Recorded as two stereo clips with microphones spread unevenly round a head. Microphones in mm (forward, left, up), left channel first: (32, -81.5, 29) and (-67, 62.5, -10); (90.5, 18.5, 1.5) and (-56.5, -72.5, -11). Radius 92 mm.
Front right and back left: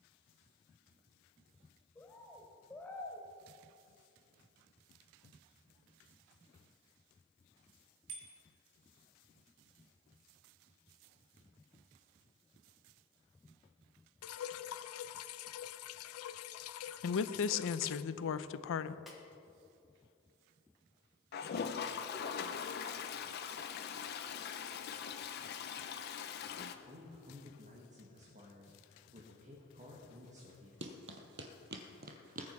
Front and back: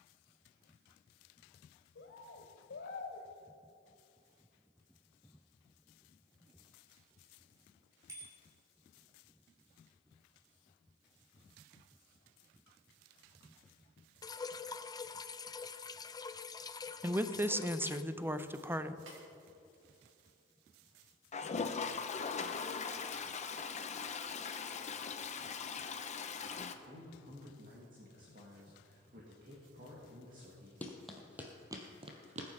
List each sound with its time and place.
1.9 s a bird: 20° left, 2.5 m
8.1 s a bicycle bell: 135° left, 2.5 m
14.2 s dripping: 40° right, 0.5 m
17.0 s a woman speaking: 70° right, 0.7 m
19.1 s a snare drum: 150° right, 2 m
21.3 s a toilet flushing: 15° right, 0.8 m
26.9 s a man speaking: 165° left, 2.0 m
30.8 s running footsteps: 110° left, 1.7 m; by 32.5 s 170° left, 1.7 m